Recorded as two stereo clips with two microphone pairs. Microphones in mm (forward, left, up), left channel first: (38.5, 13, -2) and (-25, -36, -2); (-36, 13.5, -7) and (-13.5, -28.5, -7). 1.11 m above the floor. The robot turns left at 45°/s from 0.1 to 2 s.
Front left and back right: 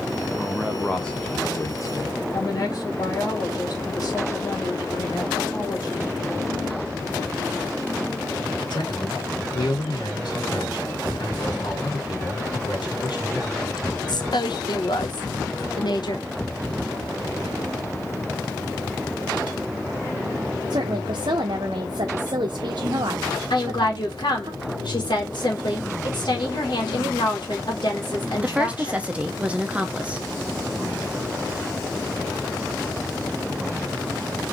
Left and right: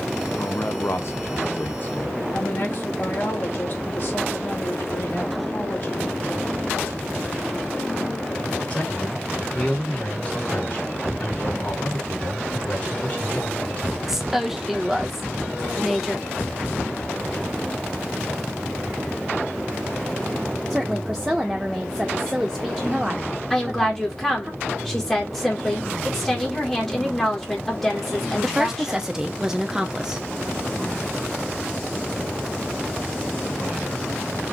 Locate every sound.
0.4 s a man speaking: 145° left, 0.8 m; by 2.2 s 70° left, 0.8 m
2.3 s a woman speaking: 75° left, 1.9 m
8.7 s a man speaking: 55° left, 2.5 m
14.1 s a woman speaking: 20° left, 0.8 m
20.7 s a woman speaking: 140° right, 0.7 m
23.5 s a woman speaking: 40° left, 1.5 m
28.4 s a woman speaking: 120° right, 0.7 m